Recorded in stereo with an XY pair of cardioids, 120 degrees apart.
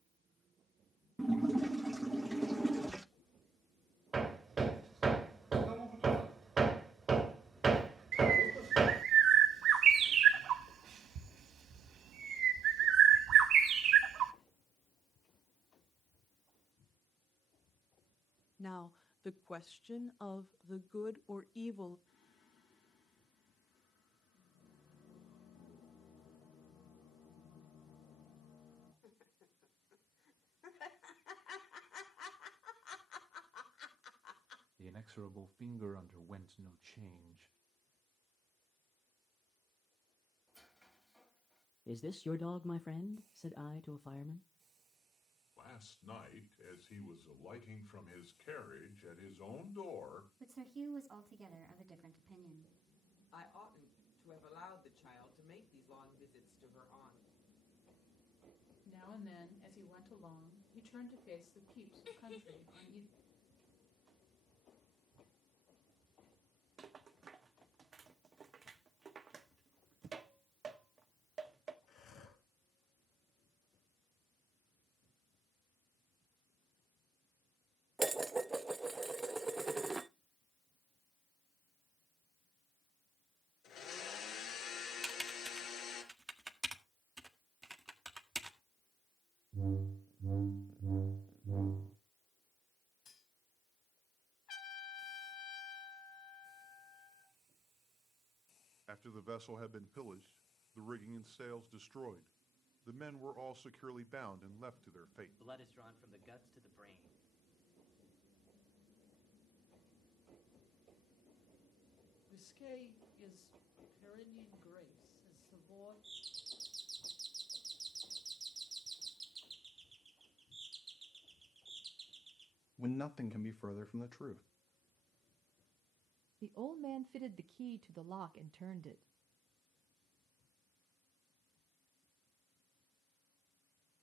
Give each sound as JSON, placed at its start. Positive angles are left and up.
{"t": 1.2, "sound": "a splash", "azimuth_deg": -10, "distance_m": 0.8}
{"t": 4.1, "sound": "hammering", "azimuth_deg": -35, "distance_m": 2.5}
{"t": 8.1, "sound": "a bird", "azimuth_deg": -65, "distance_m": 1.8}
{"t": 18.6, "sound": "a woman speaking", "azimuth_deg": 15, "distance_m": 0.8}
{"t": 22.1, "sound": "singing", "azimuth_deg": 70, "distance_m": 5.5}
{"t": 29.0, "sound": "laughter", "azimuth_deg": 60, "distance_m": 3.5}
{"t": 34.8, "sound": "a man speaking", "azimuth_deg": -35, "distance_m": 0.7}
{"t": 40.5, "sound": "a squeak", "azimuth_deg": 0, "distance_m": 3.0}
{"t": 41.9, "sound": "a man speaking", "azimuth_deg": 10, "distance_m": 0.7}
{"t": 45.6, "sound": "a man speaking", "azimuth_deg": 55, "distance_m": 4.5}
{"t": 50.4, "sound": "a woman speaking", "azimuth_deg": -40, "distance_m": 2.5}
{"t": 53.3, "sound": "a woman speaking", "azimuth_deg": 70, "distance_m": 3.0}
{"t": 58.9, "sound": "a woman speaking", "azimuth_deg": 55, "distance_m": 4.5}
{"t": 62.0, "sound": "a giggle", "azimuth_deg": 45, "distance_m": 4.0}
{"t": 66.8, "sound": "a rattle", "azimuth_deg": -35, "distance_m": 1.3}
{"t": 71.9, "sound": "breathing", "azimuth_deg": 65, "distance_m": 3.5}
{"t": 78.0, "sound": "dishes clattering", "azimuth_deg": -20, "distance_m": 0.6}
{"t": 83.6, "sound": "a blender", "azimuth_deg": 70, "distance_m": 5.0}
{"t": 85.0, "sound": "typing on a keyboard", "azimuth_deg": -10, "distance_m": 1.7}
{"t": 89.5, "sound": "a whoosh", "azimuth_deg": -35, "distance_m": 0.7}
{"t": 93.0, "sound": "cutlery clinking", "azimuth_deg": 45, "distance_m": 4.5}
{"t": 94.5, "sound": "a trumpet", "azimuth_deg": 65, "distance_m": 6.0}
{"t": 98.9, "sound": "a man speaking", "azimuth_deg": -30, "distance_m": 0.8}
{"t": 105.4, "sound": "a man speaking", "azimuth_deg": 10, "distance_m": 2.5}
{"t": 112.3, "sound": "a man speaking", "azimuth_deg": 70, "distance_m": 2.5}
{"t": 116.0, "sound": "a doorbell", "azimuth_deg": -20, "distance_m": 1.5}
{"t": 122.8, "sound": "a man speaking", "azimuth_deg": 10, "distance_m": 0.8}
{"t": 126.4, "sound": "a woman speaking", "azimuth_deg": -60, "distance_m": 0.5}